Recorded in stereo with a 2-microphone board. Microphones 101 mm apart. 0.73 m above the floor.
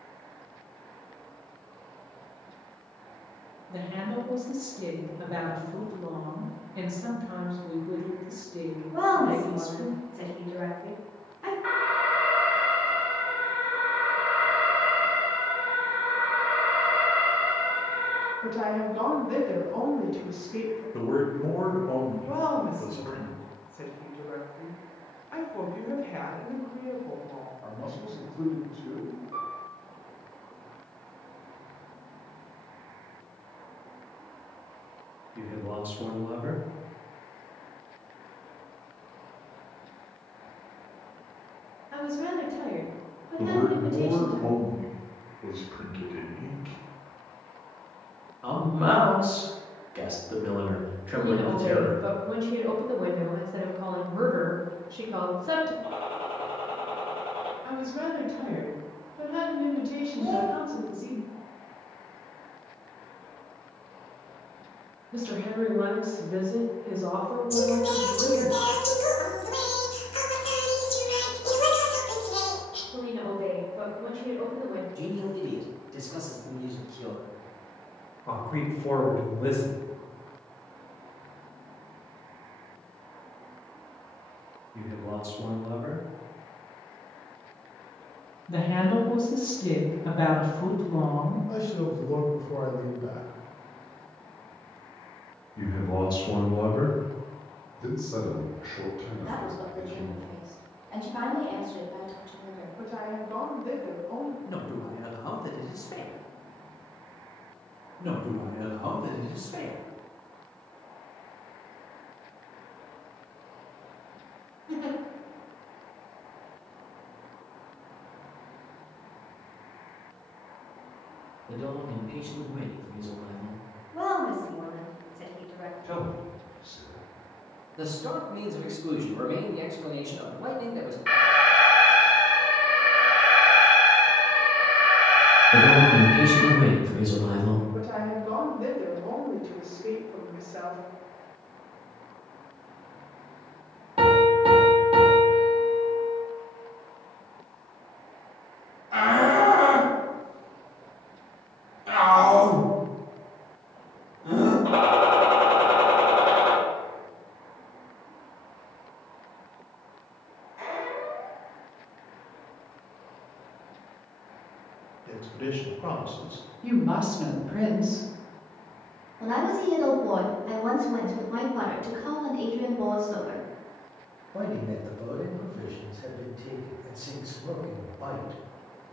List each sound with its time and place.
3.7 s a woman speaking: 40° right (ahead or behind), 0.9 m
8.9 s a woman speaking: 20° right (ahead or behind), 1.2 m
11.6 s an alarm: 15° right (ahead or behind), 0.8 m
18.4 s a woman speaking: centre (ahead or behind), 1.4 m
20.9 s a man speaking: 30° left (ahead or behind), 0.6 m
22.2 s a woman speaking: 20° left (ahead or behind), 0.6 m
27.6 s a man speaking: 5° left (ahead or behind), 1.0 m
29.3 s a piano: 60° right (ahead or behind), 0.8 m
35.4 s a man speaking: 15° right (ahead or behind), 0.7 m
41.9 s a woman speaking: 30° right (ahead or behind), 1.7 m
43.4 s a man speaking: centre (ahead or behind), 1.1 m
48.4 s a man speaking: 15° right (ahead or behind), 0.8 m
51.1 s a woman speaking: 40° right (ahead or behind), 0.7 m
55.8 s a gunshot: 75° right (ahead or behind), 1.7 m
57.6 s a woman speaking: 60° right (ahead or behind), 2.0 m
60.2 s a child speaking: 20° right (ahead or behind), 1.3 m
65.1 s a woman speaking: 15° right (ahead or behind), 0.7 m
67.5 s singing: 70° left (ahead or behind), 0.5 m
72.9 s a woman speaking: 45° right (ahead or behind), 1.8 m
75.0 s a man speaking: 35° right (ahead or behind), 1.0 m
78.3 s a man speaking: 25° left (ahead or behind), 0.8 m
84.7 s a man speaking: 30° right (ahead or behind), 1.0 m
88.5 s a woman speaking: 40° left (ahead or behind), 0.7 m
91.5 s a man speaking: 35° left (ahead or behind), 0.6 m
95.6 s a man speaking: 45° left (ahead or behind), 0.6 m
97.8 s a man speaking: centre (ahead or behind), 0.9 m
99.2 s a woman speaking: 5° right (ahead or behind), 1.7 m
102.8 s a woman speaking: 40° right (ahead or behind), 1.9 m
104.5 s a man speaking: 35° left (ahead or behind), 0.5 m
108.0 s a man speaking: 60° right (ahead or behind), 1.7 m
114.7 s a giggle: 60° right (ahead or behind), 1.5 m
121.5 s a man speaking: 15° right (ahead or behind), 1.0 m
123.9 s a woman speaking: centre (ahead or behind), 0.6 m
125.8 s a man speaking: 50° right (ahead or behind), 1.7 m
127.8 s a man speaking: 35° right (ahead or behind), 0.7 m
131.1 s an alarm: 5° right (ahead or behind), 2.0 m
135.5 s a man speaking: centre (ahead or behind), 1.0 m
137.7 s a woman speaking: 45° right (ahead or behind), 2.0 m
144.0 s a piano: 70° right (ahead or behind), 0.6 m
148.9 s a shout: 70° right (ahead or behind), 1.8 m
154.7 s a gunshot: 35° right (ahead or behind), 1.2 m
160.6 s a squeak: 25° right (ahead or behind), 0.7 m
165.1 s a man speaking: 20° left (ahead or behind), 0.7 m
166.6 s a woman speaking: 10° right (ahead or behind), 0.8 m
169.2 s a woman speaking: 20° right (ahead or behind), 1.8 m
174.3 s a man speaking: 40° right (ahead or behind), 0.8 m